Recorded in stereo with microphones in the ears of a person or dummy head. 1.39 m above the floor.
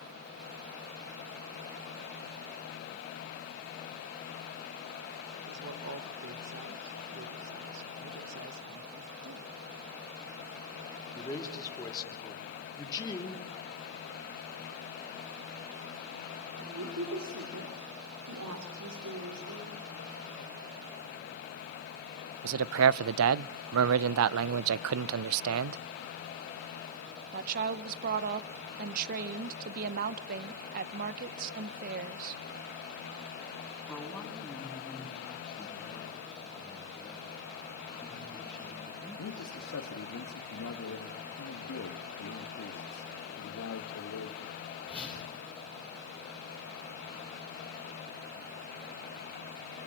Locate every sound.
5.5 s a woman speaking: 65° right (ahead or behind), 1.7 m
11.2 s a man speaking: 20° left (ahead or behind), 3.5 m
16.5 s a woman speaking: 85° right, 3.5 m
22.4 s a man speaking: 70° right (ahead or behind), 0.5 m
27.3 s a woman speaking: 50° right (ahead or behind), 0.9 m
33.9 s a man speaking: 5° left (ahead or behind), 8 m
39.2 s a man speaking: 85° left, 2 m
44.9 s a whoosh: 5° left (ahead or behind), 6 m